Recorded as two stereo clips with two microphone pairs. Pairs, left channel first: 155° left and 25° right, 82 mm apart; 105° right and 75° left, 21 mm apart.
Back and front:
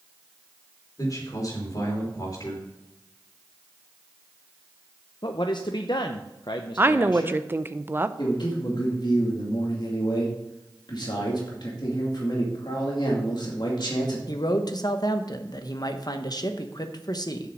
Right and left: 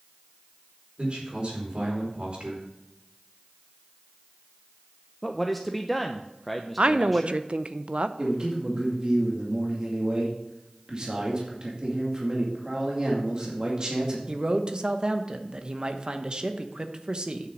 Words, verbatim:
Then she calls him vile impostor. But what is to be done? Cried Mister I know Asher. What you're thinking, Bluff. It would give him a good view in the morning anyway. Besides, protecting him from any prowling animals that might chance it. He rode to Southampton that he might find a ship equipped for sea.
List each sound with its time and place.
1.0 s a man speaking: 110° left, 4 m
5.2 s a man speaking: 165° left, 0.7 m
6.8 s a woman speaking: 35° left, 0.6 m
8.2 s a man speaking: 125° left, 2.5 m
14.3 s a man speaking: 120° left, 0.9 m